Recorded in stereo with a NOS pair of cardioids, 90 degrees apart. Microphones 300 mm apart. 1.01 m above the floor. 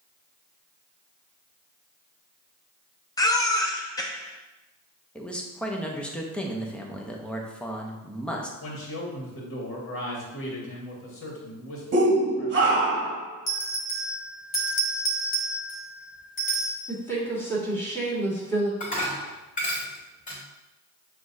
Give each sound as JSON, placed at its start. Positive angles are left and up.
{"t": 3.2, "sound": "a baby crying", "azimuth_deg": 10, "distance_m": 0.6}
{"t": 5.2, "sound": "a man speaking", "azimuth_deg": 5, "distance_m": 0.8}
{"t": 8.6, "sound": "a man speaking", "azimuth_deg": 40, "distance_m": 1.7}
{"t": 11.9, "sound": "a shout", "azimuth_deg": -40, "distance_m": 1.2}
{"t": 13.5, "sound": "a bell", "azimuth_deg": 55, "distance_m": 1.5}
{"t": 16.9, "sound": "a woman speaking", "azimuth_deg": 10, "distance_m": 1.8}
{"t": 18.8, "sound": "dishes clattering", "azimuth_deg": 25, "distance_m": 1.9}